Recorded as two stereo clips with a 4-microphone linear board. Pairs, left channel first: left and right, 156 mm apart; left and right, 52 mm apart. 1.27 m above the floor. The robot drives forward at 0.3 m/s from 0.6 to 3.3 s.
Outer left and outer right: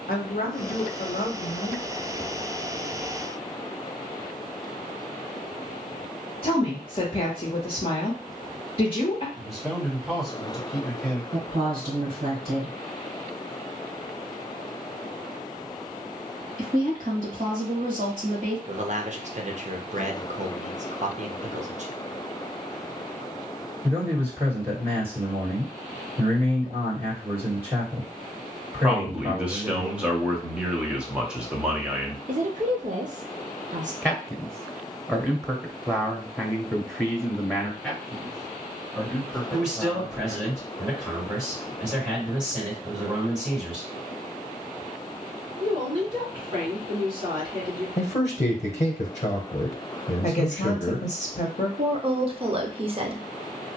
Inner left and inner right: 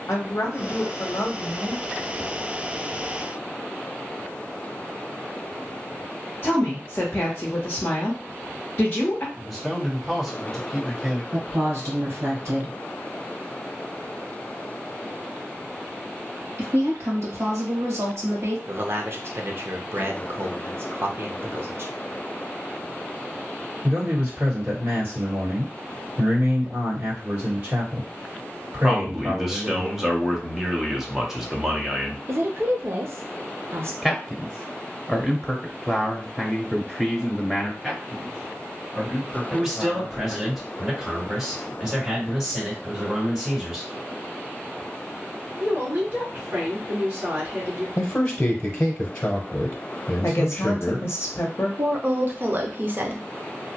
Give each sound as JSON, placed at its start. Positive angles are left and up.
{"t": 0.1, "sound": "a woman speaking", "side_deg": 75, "distance_m": 0.9}
{"t": 6.4, "sound": "a woman speaking", "side_deg": 35, "distance_m": 0.9}
{"t": 9.4, "sound": "a man speaking", "side_deg": 0, "distance_m": 1.6}
{"t": 11.3, "sound": "a woman speaking", "side_deg": -60, "distance_m": 1.3}
{"t": 16.6, "sound": "a woman speaking", "side_deg": -55, "distance_m": 1.5}
{"t": 18.7, "sound": "a man speaking", "side_deg": -50, "distance_m": 0.7}
{"t": 23.8, "sound": "a man speaking", "side_deg": -35, "distance_m": 2.0}
{"t": 28.8, "sound": "a man speaking", "side_deg": -5, "distance_m": 0.9}
{"t": 32.3, "sound": "a woman speaking", "side_deg": -50, "distance_m": 0.7}
{"t": 34.0, "sound": "a man speaking", "side_deg": 5, "distance_m": 0.6}
{"t": 37.8, "sound": "a man speaking", "side_deg": 5, "distance_m": 1.0}
{"t": 39.5, "sound": "a man speaking", "side_deg": -20, "distance_m": 1.8}
{"t": 45.6, "sound": "a woman speaking", "side_deg": -30, "distance_m": 1.9}
{"t": 48.0, "sound": "a man speaking", "side_deg": 40, "distance_m": 0.6}
{"t": 50.2, "sound": "a woman speaking", "side_deg": 50, "distance_m": 0.9}
{"t": 51.8, "sound": "a woman speaking", "side_deg": -35, "distance_m": 0.7}